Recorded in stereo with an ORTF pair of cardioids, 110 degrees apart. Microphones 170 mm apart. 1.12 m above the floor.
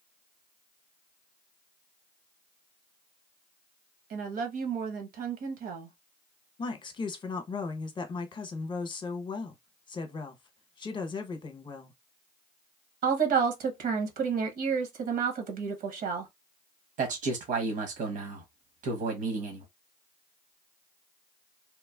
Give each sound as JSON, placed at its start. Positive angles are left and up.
{"t": 4.1, "sound": "a woman speaking", "azimuth_deg": -60, "distance_m": 0.9}
{"t": 6.6, "sound": "a woman speaking", "azimuth_deg": 30, "distance_m": 0.8}
{"t": 13.0, "sound": "a woman speaking", "azimuth_deg": -65, "distance_m": 0.9}
{"t": 17.0, "sound": "a man speaking", "azimuth_deg": -65, "distance_m": 0.9}